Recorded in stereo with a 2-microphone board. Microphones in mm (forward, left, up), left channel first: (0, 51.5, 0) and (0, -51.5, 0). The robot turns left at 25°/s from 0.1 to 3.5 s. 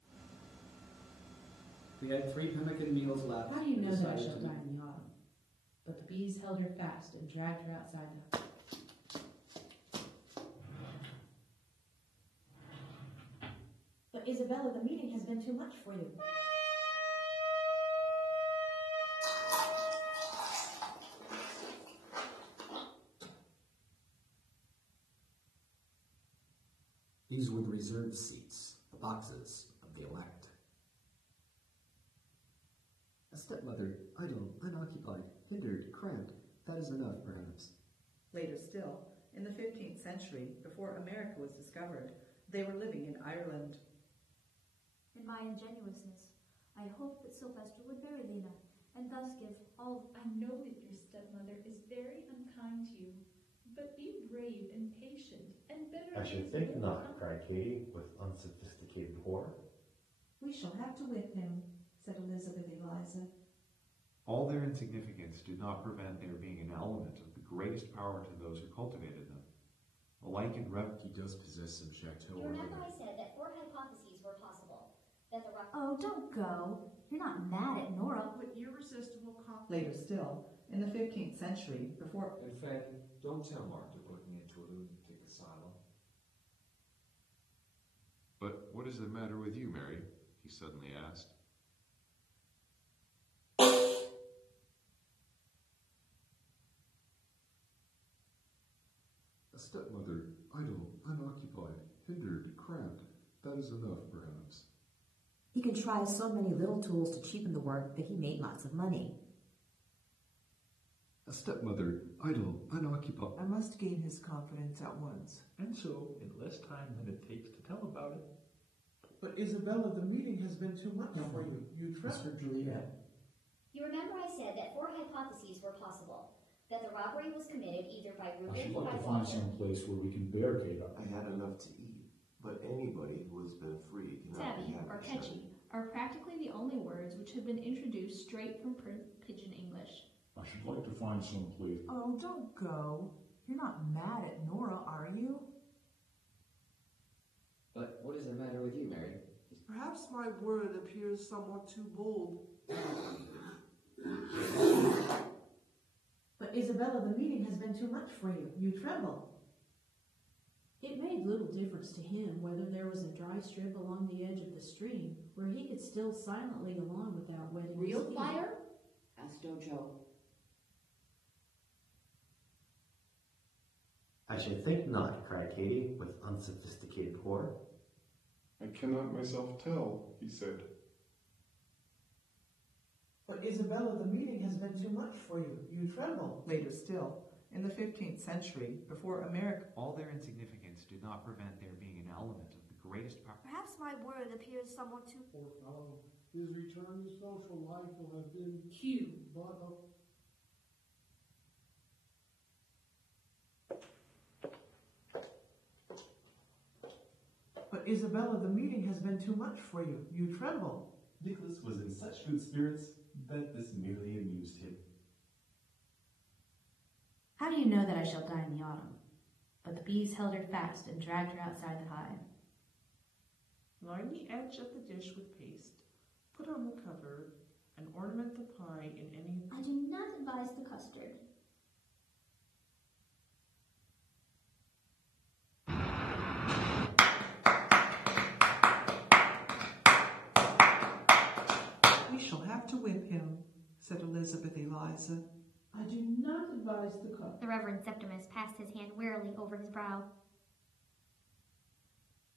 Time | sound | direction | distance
2.0 | a man speaking | 135° left | 2 m
3.5 | a woman speaking | 65° left (ahead or behind) | 2.5 m
8.3 | running footsteps | 40° right (ahead or behind) | 0.9 m
10.6 | a drawer | 50° left (ahead or behind) | 3 m
14.1 | a woman speaking | 60° left (ahead or behind) | 3.5 m
16.2 | a trumpet | 75° left (ahead or behind) | 4.5 m
19.2 | chewing | 30° left (ahead or behind) | 2 m
23.2 | a microwave | 45° right (ahead or behind) | 2 m
27.3 | a man speaking | 40° right (ahead or behind) | 1.4 m
33.3 | a man speaking | 40° left (ahead or behind) | 1.3 m
38.3 | a woman speaking | 20° left (ahead or behind) | 2 m
45.1 | a woman speaking | 25° left (ahead or behind) | 1.8 m
50.1 | a woman speaking | 10° right (ahead or behind) | 3 m
56.1 | a man speaking | 50° left (ahead or behind) | 4 m
60.4 | a woman speaking | 30° left (ahead or behind) | 1.9 m
64.3 | a man speaking | 20° right (ahead or behind) | 1.2 m
71.0 | a man speaking | 40° left (ahead or behind) | 1.4 m
72.3 | a woman speaking | 70° left (ahead or behind) | 5 m
75.7 | a woman speaking | 25° left (ahead or behind) | 1.5 m
78.3 | a woman speaking | 5° right (ahead or behind) | 2.5 m
79.7 | a woman speaking | 10° right (ahead or behind) | 1.6 m
82.4 | a man speaking | 70° left (ahead or behind) | 4.5 m
88.4 | a man speaking | 5° left (ahead or behind) | 1.1 m
93.6 | a snare drum | 75° left (ahead or behind) | 2.0 m
99.5 | a man speaking | 40° left (ahead or behind) | 1.7 m
105.5 | a woman speaking | 20° right (ahead or behind) | 1.4 m
111.3 | a man speaking | 15° left (ahead or behind) | 1.3 m
113.4 | a woman speaking | 25° left (ahead or behind) | 1.2 m
115.6 | a man speaking | 15° left (ahead or behind) | 1.4 m
119.2 | a woman speaking | 40° right (ahead or behind) | 2 m
121.1 | a woman speaking | 45° left (ahead or behind) | 1.7 m
123.7 | a woman speaking | 70° left (ahead or behind) | 3.5 m
128.5 | a man speaking | 55° left (ahead or behind) | 3 m
131.0 | a man speaking | 30° right (ahead or behind) | 1.6 m
134.3 | a woman speaking | centre (ahead or behind) | 1.4 m
140.4 | a man speaking | 50° right (ahead or behind) | 1.9 m
141.9 | a woman speaking | 30° left (ahead or behind) | 1.1 m
147.8 | a man speaking | 65° left (ahead or behind) | 4.5 m
149.7 | a woman speaking | 5° left (ahead or behind) | 2 m
152.7 | a zipper | 75° left (ahead or behind) | 4.5 m
156.4 | a woman speaking | 35° left (ahead or behind) | 2.0 m
160.8 | a woman speaking | 40° right (ahead or behind) | 1.6 m
167.7 | a woman speaking | 15° right (ahead or behind) | 3 m
174.3 | a man speaking | 40° left (ahead or behind) | 1.7 m
178.6 | a man speaking | 10° right (ahead or behind) | 2.5 m
183.3 | a woman speaking | 30° left (ahead or behind) | 4 m
186.5 | a woman speaking | 20° left (ahead or behind) | 1.2 m
189.8 | a man speaking | 10° right (ahead or behind) | 1.1 m
193.4 | a woman speaking | 5° left (ahead or behind) | 1.0 m
195.3 | a man speaking | 60° left (ahead or behind) | 2 m
198.7 | a woman speaking | 70° left (ahead or behind) | 4.5 m
203.7 | footsteps | 20° right (ahead or behind) | 0.5 m
207.7 | a woman speaking | 25° left (ahead or behind) | 1.1 m
211.2 | a man speaking | 75° left (ahead or behind) | 4.5 m
217.4 | a woman speaking | 15° left (ahead or behind) | 1.3 m
223.8 | a woman speaking | 5° left (ahead or behind) | 1.5 m
229.5 | a woman speaking | 35° left (ahead or behind) | 1.7 m
235.7 | an explosion | 10° left (ahead or behind) | 0.7 m
237.0 | a clap | 15° right (ahead or behind) | 1.0 m
242.1 | a woman speaking | 15° right (ahead or behind) | 1.5 m
245.7 | a woman speaking | 45° left (ahead or behind) | 2 m
247.4 | a woman speaking | centre (ahead or behind) | 1.2 m